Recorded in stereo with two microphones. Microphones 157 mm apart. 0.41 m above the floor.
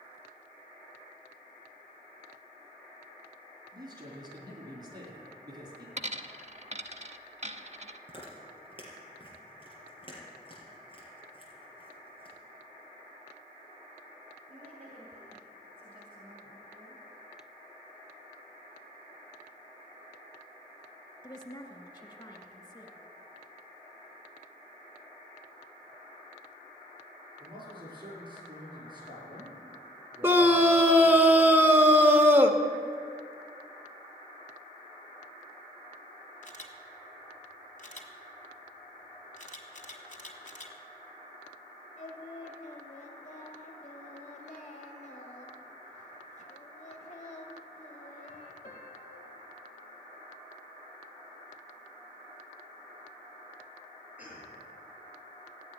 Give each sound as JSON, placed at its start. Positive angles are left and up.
{"t": 3.7, "sound": "a man speaking", "side_deg": -25, "distance_m": 4.5}
{"t": 6.0, "sound": "a dropped coin", "side_deg": -45, "distance_m": 0.6}
{"t": 8.1, "sound": "chewing", "side_deg": 35, "distance_m": 4.0}
{"t": 14.5, "sound": "a woman speaking", "side_deg": -50, "distance_m": 2.5}
{"t": 21.2, "sound": "a woman speaking", "side_deg": 30, "distance_m": 2.5}
{"t": 27.4, "sound": "a man speaking", "side_deg": -30, "distance_m": 6.5}
{"t": 30.2, "sound": "a scream", "side_deg": -15, "distance_m": 0.9}
{"t": 36.4, "sound": "a camera shutter", "side_deg": 55, "distance_m": 2.0}
{"t": 42.0, "sound": "singing", "side_deg": 50, "distance_m": 1.8}
{"t": 48.6, "sound": "a piano", "side_deg": 60, "distance_m": 1.8}
{"t": 54.2, "sound": "a cough", "side_deg": -10, "distance_m": 7.0}